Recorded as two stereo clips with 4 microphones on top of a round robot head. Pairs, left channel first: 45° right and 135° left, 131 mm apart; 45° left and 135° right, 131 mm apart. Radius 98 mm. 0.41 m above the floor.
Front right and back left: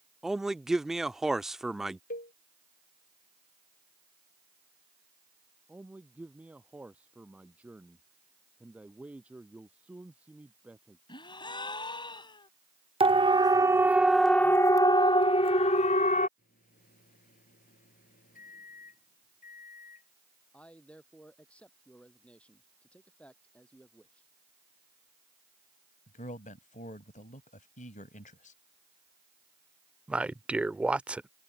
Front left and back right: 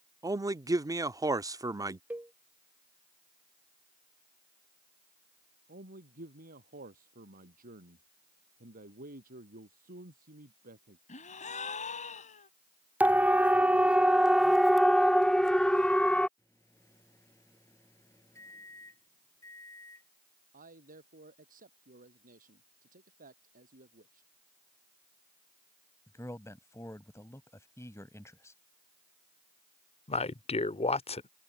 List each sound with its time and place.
0.2 s a man speaking: 140° right
2.1 s a cowbell: 60° right
5.7 s a man speaking: 145° right
11.1 s a gasp: 10° left
13.0 s a siren: 150° left; by 16.3 s 40° right
16.4 s a microwave: 25° right
20.5 s a man speaking: 125° right
26.1 s a man speaking: 25° right
30.1 s a man speaking: 60° left